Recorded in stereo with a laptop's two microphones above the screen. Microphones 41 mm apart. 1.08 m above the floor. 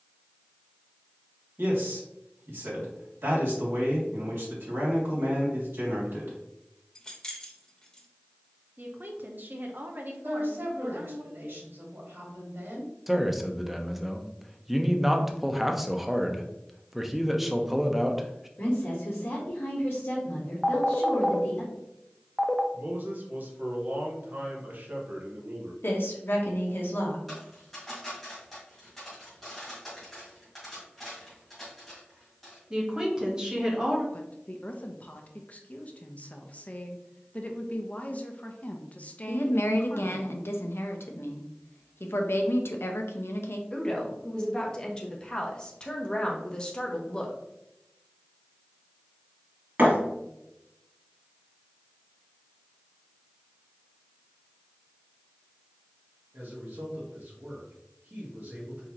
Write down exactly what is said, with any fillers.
Yes, he said, that is the way in which the tyrannical man is generated. The acquaintance she had already There are formed several was explanations of what happened then. Sir, said the damoiseau, you need not to pull half so hard, for he that shall pull it out. Princess, who sat behind her stepmother, felt sure that the Moses was for a long time a shepherd in the wilderness. This, reckoning his law, The acquaintance she had already. But the earthen pot excused himself, saying that it would be wiser for him to stay. He had married again and disinherited me. He forbade me to ever communicate. Udo, who was about to enter the palace, turned round with a startled look. As a result of this work, he was able to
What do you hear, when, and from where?
1.6 s a man speaking: 70° right (ahead or behind), 2 m
7.0 s keys jangling: 15° left (ahead or behind), 1.1 m
8.8 s a woman speaking: 50° right (ahead or behind), 0.7 m
10.2 s a woman speaking: 65° right (ahead or behind), 2 m
13.1 s a man speaking: 5° right (ahead or behind), 0.7 m
18.6 s a woman speaking: 60° left (ahead or behind), 1.2 m
20.6 s a phone ringing: centre (ahead or behind), 0.6 m
22.7 s a man speaking: 45° right (ahead or behind), 1.0 m
25.8 s a woman speaking: 65° left (ahead or behind), 1.0 m
27.3 s a dropped coin: 5° left (ahead or behind), 2 m
32.7 s a woman speaking: 20° right (ahead or behind), 1.0 m
34.1 s a woman speaking: 40° left (ahead or behind), 0.8 m
39.3 s a woman speaking: 80° left, 0.7 m
43.7 s a woman speaking: 20° left (ahead or behind), 0.7 m
49.8 s a thud: 50° right (ahead or behind), 2 m
56.3 s a man speaking: 55° right (ahead or behind), 1.2 m